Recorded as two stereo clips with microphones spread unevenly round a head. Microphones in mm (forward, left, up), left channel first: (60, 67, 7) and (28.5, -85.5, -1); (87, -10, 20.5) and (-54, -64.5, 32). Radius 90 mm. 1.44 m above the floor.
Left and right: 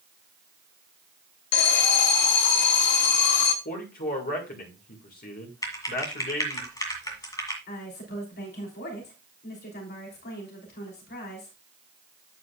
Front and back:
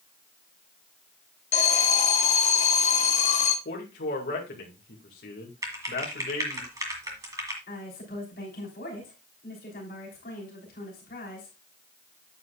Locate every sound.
1.5 s an alarm: 75° left, 0.9 m
3.6 s a man speaking: 50° left, 2.0 m
5.6 s typing on a keyboard: 140° left, 1.8 m
7.7 s a woman speaking: 65° left, 3.5 m